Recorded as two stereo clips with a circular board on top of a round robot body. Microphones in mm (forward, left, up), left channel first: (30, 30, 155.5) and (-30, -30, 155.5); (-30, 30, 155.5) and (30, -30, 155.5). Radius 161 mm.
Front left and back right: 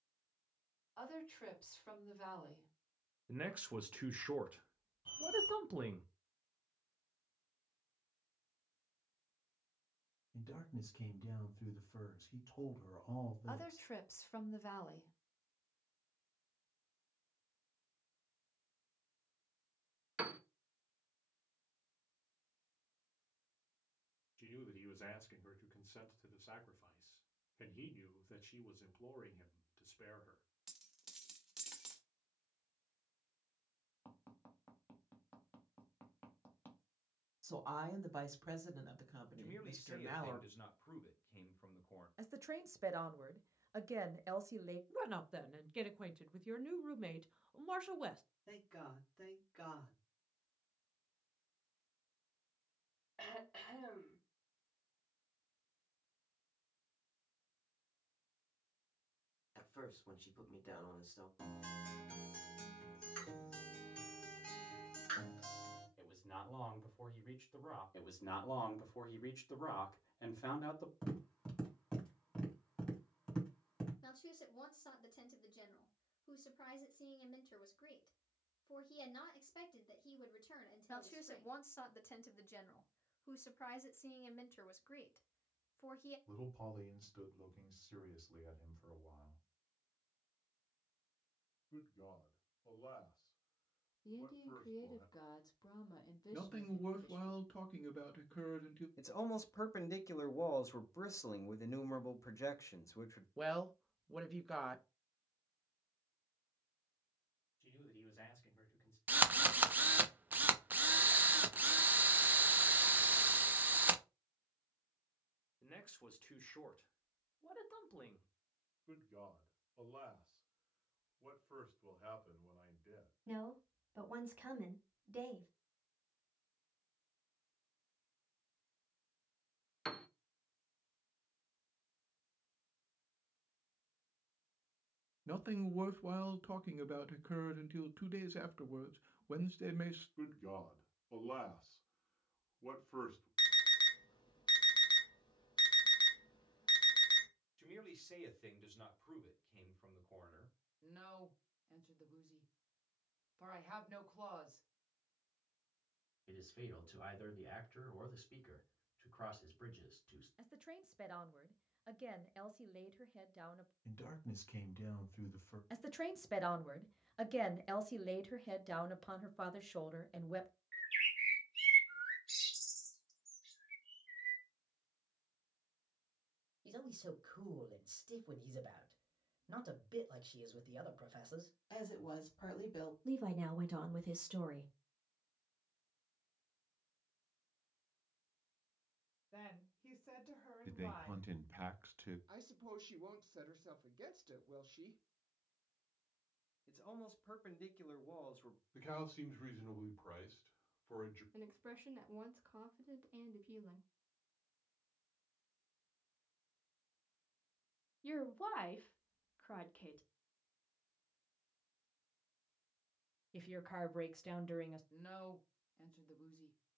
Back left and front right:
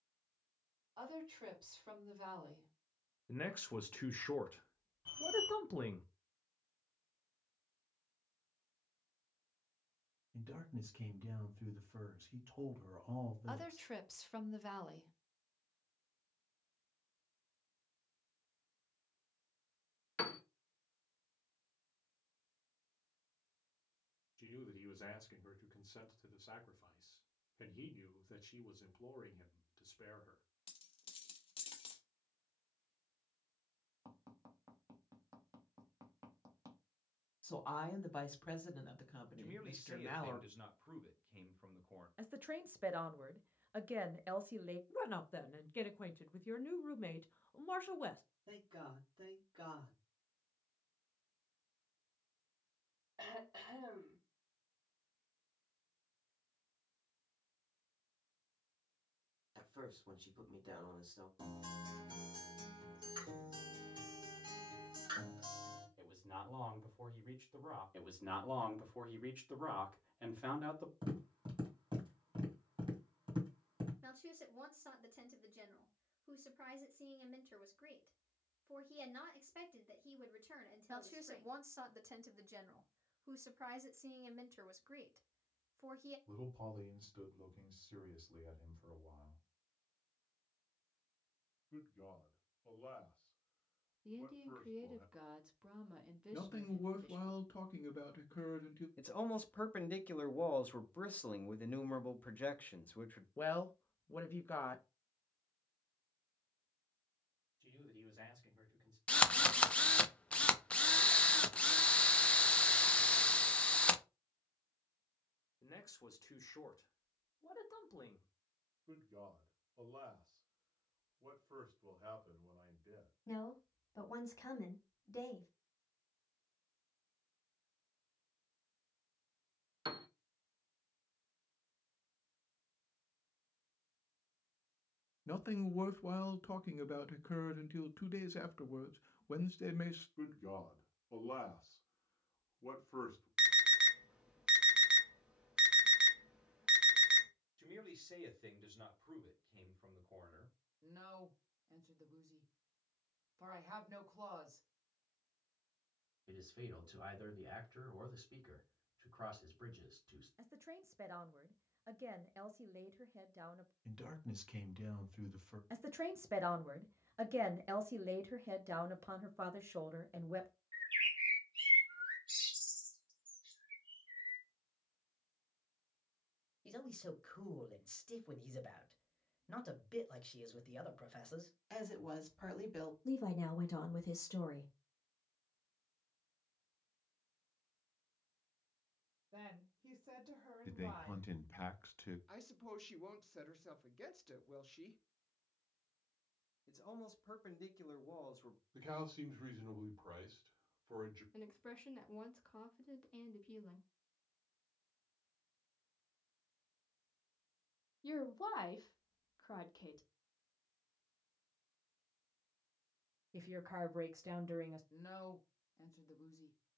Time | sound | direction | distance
1.0 | a woman speaking | 30° right | 2 m
3.3 | a man speaking | 175° left | 0.7 m
5.0 | a squeak | 30° left | 1.6 m
10.3 | a man speaking | 5° left | 1.1 m
13.5 | a woman speaking | 45° left | 0.8 m
20.2 | a piano | 170° left | 1.1 m
24.4 | a man speaking | 100° left | 1.0 m
30.7 | a dropped coin | 140° left | 0.6 m
34.0 | tapping | 15° right | 1.1 m
37.4 | a woman speaking | 160° right | 1.5 m
39.4 | a man speaking | 15° left | 1.0 m
42.2 | a woman speaking | 100° right | 0.7 m
44.9 | a woman speaking | 160° left | 0.7 m
48.5 | a man speaking | 35° right | 1.7 m
53.2 | throat clearing | 35° right | 2 m
59.5 | a man speaking | 25° right | 1.9 m
61.4 | a guitar | 35° right | 2.0 m
66.0 | a man speaking | 35° right | 2 m
67.9 | a man speaking | 25° left | 1.6 m
71.0 | tapping | 35° right | 2.5 m
74.0 | a woman speaking | 20° left | 1.4 m
80.9 | a woman speaking | 5° right | 1.0 m
86.3 | a man speaking | 40° right | 2 m
91.7 | a man speaking | 65° left | 1.4 m
94.0 | a woman speaking | 30° left | 0.8 m
96.3 | a man speaking | 120° left | 1.1 m
99.0 | a man speaking | 75° left | 0.8 m
103.4 | a woman speaking | 135° left | 0.6 m
107.6 | a man speaking | 15° right | 1.9 m
109.1 | a drill | 165° right | 0.6 m
115.6 | a man speaking | 115° left | 1.1 m
118.9 | a man speaking | 60° right | 1.9 m
123.3 | a woman speaking | 165° left | 1.6 m
129.8 | a piano | 40° right | 0.6 m
135.3 | a man speaking | 175° left | 0.7 m
140.2 | a man speaking | 120° left | 1.3 m
143.4 | an alarm | 35° left | 0.9 m
147.6 | a man speaking | 45° right | 2 m
150.8 | a woman speaking | 65° right | 1.5 m
156.3 | a man speaking | 25° right | 2 m
160.4 | a woman speaking | 65° right | 0.7 m
163.8 | a man speaking | 30° left | 1.2 m
165.7 | a woman speaking | 45° right | 0.8 m
170.7 | a bird | 40° right | 2 m
176.7 | a man speaking | 145° right | 1.2 m
181.7 | a woman speaking | 45° left | 1.7 m
183.1 | a woman speaking | 160° left | 0.8 m
189.3 | a woman speaking | 30° right | 1.3 m
190.7 | a man speaking | straight behind | 0.7 m
192.3 | a woman speaking | 135° right | 0.9 m
196.7 | a man speaking | 110° left | 1.0 m
198.7 | a man speaking | 20° right | 1.7 m
201.3 | a woman speaking | 165° right | 1.1 m
208.0 | a woman speaking | 115° left | 0.9 m
213.3 | a woman speaking | 40° right | 0.7 m
214.9 | a woman speaking | 115° left | 0.8 m